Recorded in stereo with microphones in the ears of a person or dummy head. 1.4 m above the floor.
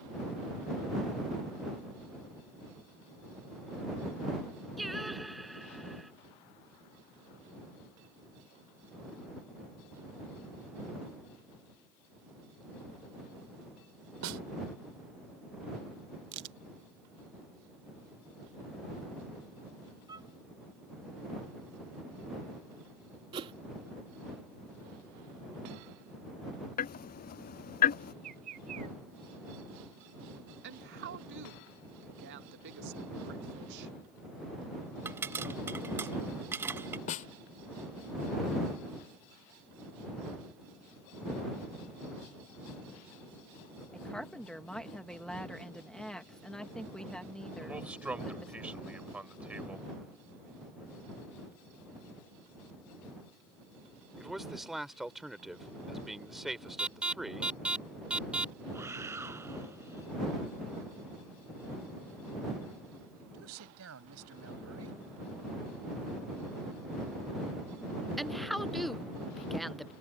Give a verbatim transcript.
Carpenter might have a ladder and an axe, and I think we have neither. Wolf strummed impatiently upon the table. It was this last alternative, as being the safest of the three. Do sit down, Mister Milbury. And how do began the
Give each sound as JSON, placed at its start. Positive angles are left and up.
{"t": 4.8, "sound": "singing", "side_deg": 0}
{"t": 14.2, "sound": "a snare drum", "side_deg": -80}
{"t": 16.3, "sound": "a crack", "side_deg": -60}
{"t": 20.1, "sound": "a violin", "side_deg": -20}
{"t": 23.3, "sound": "a whoosh", "side_deg": -30}
{"t": 26.8, "sound": "ticking", "side_deg": 50}
{"t": 28.2, "sound": "a bird", "side_deg": -45}
{"t": 30.6, "sound": "a woman speaking", "side_deg": -60}
{"t": 35.0, "sound": "a pop", "side_deg": -10}
{"t": 37.1, "sound": "a snare drum", "side_deg": 40}
{"t": 43.9, "sound": "a woman speaking", "side_deg": 5}
{"t": 47.6, "sound": "a man speaking", "side_deg": -5}
{"t": 54.2, "sound": "a man speaking", "side_deg": 0}
{"t": 56.8, "sound": "an alarm", "side_deg": -5}
{"t": 58.7, "sound": "a scream", "side_deg": -15}
{"t": 63.2, "sound": "a man speaking", "side_deg": -90}
{"t": 68.2, "sound": "a woman speaking", "side_deg": 0}